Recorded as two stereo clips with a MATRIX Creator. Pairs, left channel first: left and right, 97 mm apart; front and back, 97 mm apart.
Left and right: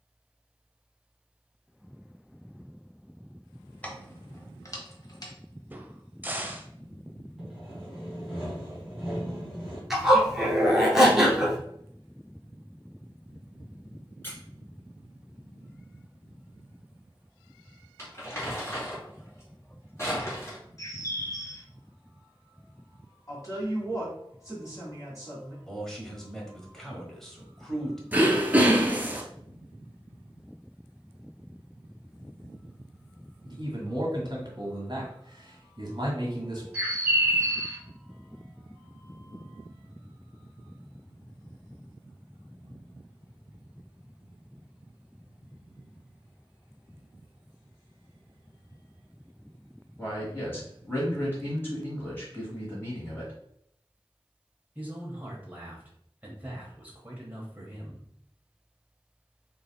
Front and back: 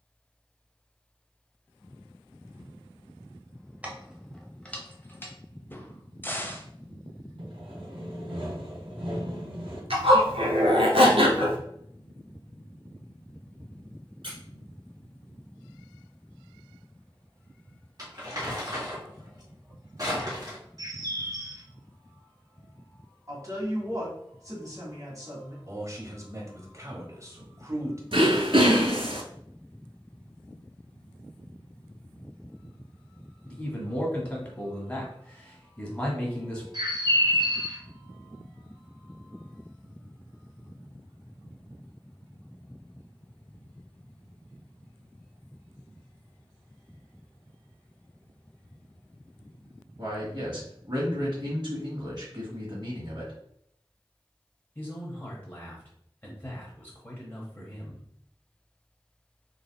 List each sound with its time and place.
3.8 s keys jangling: 130° left, 0.8 m; by 5.3 s 60° left, 1.2 m
5.7 s a crack: 40° right, 0.6 m
7.4 s sawing: 175° left, 2.5 m
9.9 s a zipper: 175° right, 1.1 m
14.2 s a squeak: 155° left, 1.8 m
18.0 s crumpling: 140° left, 2 m
20.8 s a bird: 135° left, 0.6 m
23.3 s a woman speaking: 135° left, 2.5 m
25.7 s a man speaking: 170° left, 1.1 m
28.1 s throat clearing: 160° right, 0.7 m
33.5 s a man speaking: 60° right, 1.5 m
36.7 s a bird: 160° right, 1.1 m
50.0 s a man speaking: 150° left, 1.9 m
54.8 s a man speaking: 40° right, 0.9 m